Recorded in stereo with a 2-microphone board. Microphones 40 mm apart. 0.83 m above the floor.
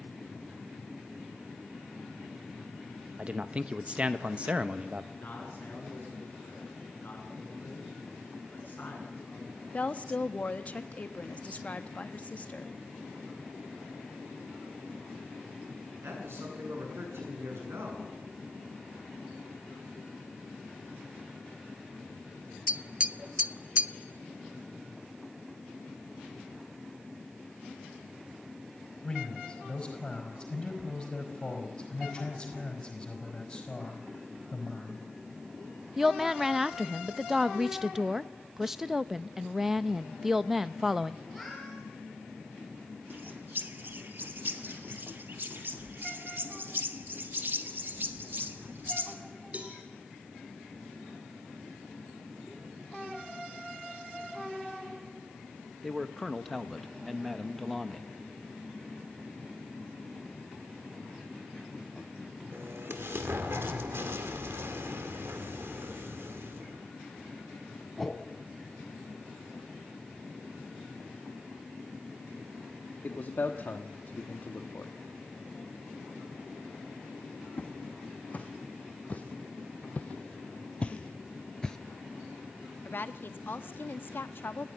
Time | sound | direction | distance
3.2 | a man speaking | 30° right (ahead or behind) | 1.0 m
5.1 | a man speaking | 45° left (ahead or behind) | 10 m
9.7 | a woman speaking | 35° left (ahead or behind) | 1.1 m
16.0 | a man speaking | 85° right | 7.5 m
22.7 | tapping | 30° right (ahead or behind) | 0.5 m
29.0 | a man speaking | 25° left (ahead or behind) | 4.5 m
36.0 | a woman speaking | 10° right (ahead or behind) | 0.6 m
41.2 | a cat meowing | centre (ahead or behind) | 10 m
43.1 | a bird | 60° right (ahead or behind) | 1.3 m
49.5 | a cowbell | 40° right (ahead or behind) | 3 m
55.8 | a man speaking | 5° left (ahead or behind) | 1.1 m
62.5 | an explosion | 80° right | 2.0 m
68.0 | a whoosh | centre (ahead or behind) | 2 m
73.0 | a man speaking | 50° left (ahead or behind) | 1.2 m
77.6 | footsteps | 45° left (ahead or behind) | 4 m
82.8 | a woman speaking | 60° left (ahead or behind) | 1.2 m